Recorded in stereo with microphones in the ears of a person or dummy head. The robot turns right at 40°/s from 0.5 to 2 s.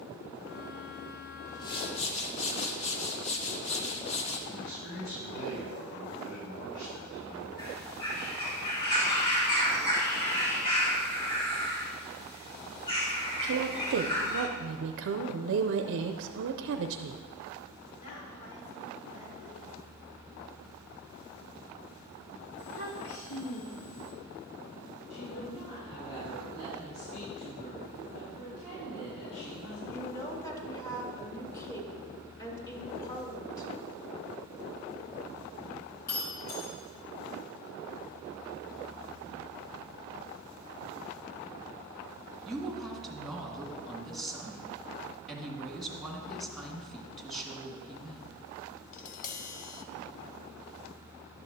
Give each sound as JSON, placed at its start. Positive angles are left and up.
{"t": 1.4, "sound": "a whoosh", "side_deg": 10, "distance_m": 1.3}
{"t": 4.5, "sound": "a man speaking", "side_deg": 70, "distance_m": 3.5}
{"t": 7.6, "sound": "a bird", "side_deg": 55, "distance_m": 2.5}
{"t": 13.4, "sound": "a woman speaking", "side_deg": -70, "distance_m": 0.5}
{"t": 18.0, "sound": "a woman speaking", "side_deg": 55, "distance_m": 3.0}
{"t": 22.6, "sound": "a child speaking", "side_deg": 85, "distance_m": 2.5}
{"t": 25.1, "sound": "a woman speaking", "side_deg": 35, "distance_m": 3.5}
{"t": 29.9, "sound": "a woman speaking", "side_deg": 15, "distance_m": 1.7}
{"t": 36.1, "sound": "breaking glass", "side_deg": 50, "distance_m": 2.5}
{"t": 42.5, "sound": "a woman speaking", "side_deg": -5, "distance_m": 1.8}
{"t": 48.9, "sound": "tapping", "side_deg": 40, "distance_m": 0.8}